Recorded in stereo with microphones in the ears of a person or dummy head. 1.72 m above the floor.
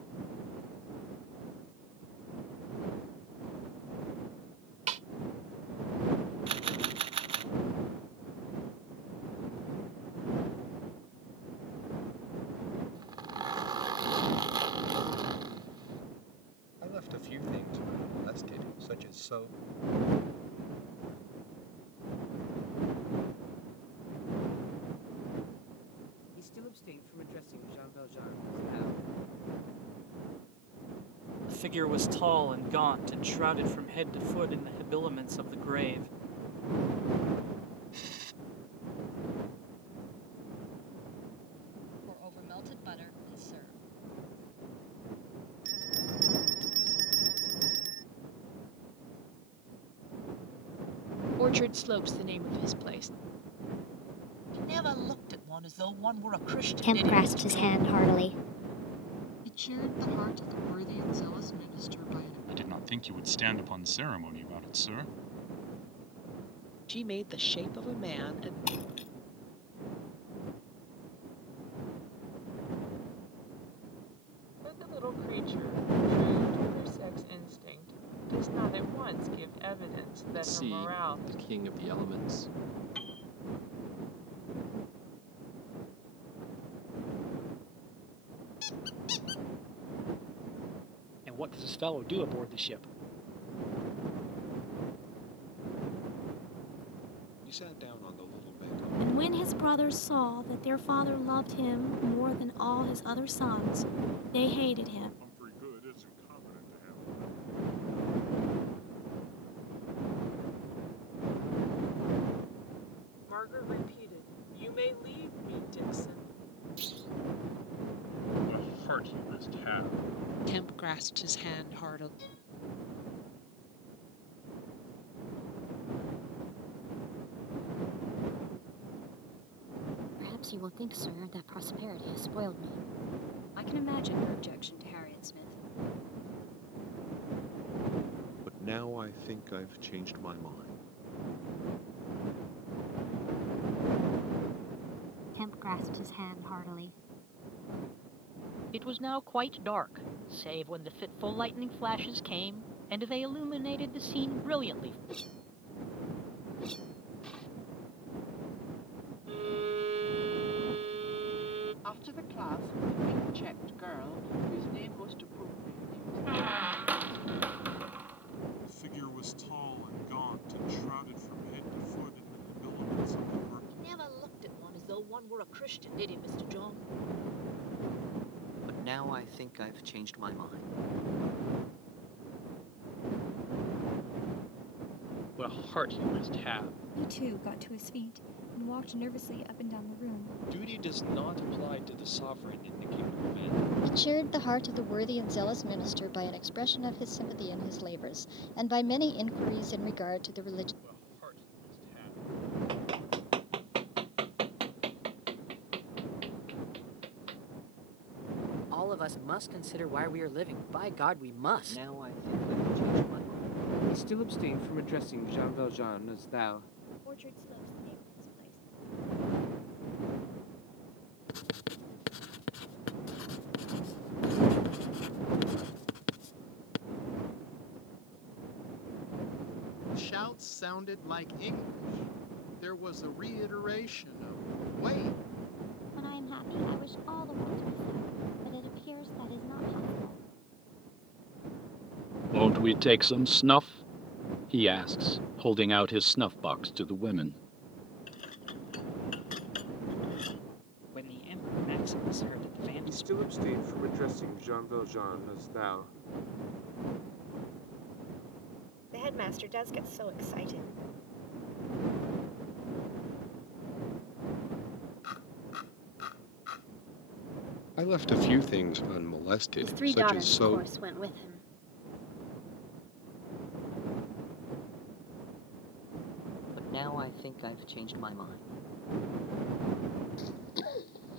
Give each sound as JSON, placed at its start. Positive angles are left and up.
{"t": 4.9, "sound": "a snare drum", "side_deg": -40}
{"t": 6.5, "sound": "a camera shutter", "side_deg": -30}
{"t": 12.9, "sound": "a zipper", "side_deg": -20}
{"t": 16.8, "sound": "a man speaking", "side_deg": -65}
{"t": 26.4, "sound": "a man speaking", "side_deg": 65}
{"t": 31.5, "sound": "a man speaking", "side_deg": -45}
{"t": 37.9, "sound": "a gunshot", "side_deg": -50}
{"t": 42.1, "sound": "a woman speaking", "side_deg": -45}
{"t": 45.6, "sound": "a bell", "side_deg": -65}
{"t": 51.4, "sound": "a woman speaking", "side_deg": -60}
{"t": 54.5, "sound": "a woman speaking", "side_deg": -65}
{"t": 56.8, "sound": "a woman speaking", "side_deg": 35}
{"t": 59.5, "sound": "a woman speaking", "side_deg": 85}
{"t": 62.5, "sound": "a man speaking", "side_deg": -40}
{"t": 66.9, "sound": "a woman speaking", "side_deg": 5}
{"t": 68.7, "sound": "breaking glass", "side_deg": 40}
{"t": 74.6, "sound": "a woman speaking", "side_deg": -25}
{"t": 80.3, "sound": "a man speaking", "side_deg": -75}
{"t": 83.0, "sound": "a piano", "side_deg": 5}
{"t": 88.6, "sound": "a squeak", "side_deg": 55}
{"t": 91.3, "sound": "a man speaking", "side_deg": -5}
{"t": 97.5, "sound": "a man speaking", "side_deg": 35}
{"t": 99.0, "sound": "a woman speaking", "side_deg": 75}
{"t": 105.2, "sound": "a man speaking", "side_deg": -65}
{"t": 113.3, "sound": "a woman speaking", "side_deg": 70}
{"t": 116.8, "sound": "a clunk", "side_deg": -30}
{"t": 118.5, "sound": "a man speaking", "side_deg": 85}
{"t": 120.5, "sound": "a woman speaking", "side_deg": 60}
{"t": 122.2, "sound": "a violin", "side_deg": 65}
{"t": 130.2, "sound": "a woman speaking", "side_deg": -20}
{"t": 133.6, "sound": "a woman speaking", "side_deg": 65}
{"t": 138.4, "sound": "a man speaking", "side_deg": -10}
{"t": 145.3, "sound": "a woman speaking", "side_deg": -15}
{"t": 148.7, "sound": "a man speaking", "side_deg": -5}
{"t": 155.1, "sound": "a whoosh", "side_deg": 5}
{"t": 159.3, "sound": "a violin", "side_deg": -35}
{"t": 161.8, "sound": "a woman speaking", "side_deg": 5}
{"t": 166.2, "sound": "a squeak", "side_deg": -10}
{"t": 168.7, "sound": "a man speaking", "side_deg": 60}
{"t": 173.7, "sound": "a woman speaking", "side_deg": -60}
{"t": 178.7, "sound": "a man speaking", "side_deg": -60}
{"t": 185.4, "sound": "a man speaking", "side_deg": 5}
{"t": 187.0, "sound": "a woman speaking", "side_deg": 50}
{"t": 190.5, "sound": "a man speaking", "side_deg": 35}
{"t": 193.8, "sound": "a woman speaking", "side_deg": 25}
{"t": 200.8, "sound": "a man speaking", "side_deg": -65}
{"t": 202.7, "sound": "running footsteps", "side_deg": -30}
{"t": 208.7, "sound": "a man speaking", "side_deg": -40}
{"t": 211.6, "sound": "a man speaking", "side_deg": -15}
{"t": 213.9, "sound": "a man speaking", "side_deg": 50}
{"t": 217.1, "sound": "a woman speaking", "side_deg": 40}
{"t": 221.3, "sound": "writing", "side_deg": 75}
{"t": 229.9, "sound": "a woman speaking", "side_deg": 80}
{"t": 235.9, "sound": "a woman speaking", "side_deg": 25}
{"t": 242.3, "sound": "a man speaking", "side_deg": 0}
{"t": 248.1, "sound": "dishes clattering", "side_deg": 45}
{"t": 250.9, "sound": "a man speaking", "side_deg": 35}
{"t": 252.8, "sound": "a man speaking", "side_deg": -70}
{"t": 258.9, "sound": "a woman speaking", "side_deg": -45}
{"t": 265.0, "sound": "a clap", "side_deg": 65}
{"t": 267.8, "sound": "a man speaking", "side_deg": 70}
{"t": 269.6, "sound": "a woman speaking", "side_deg": -15}
{"t": 276.6, "sound": "a man speaking", "side_deg": 25}
{"t": 280.2, "sound": "running footsteps", "side_deg": 55}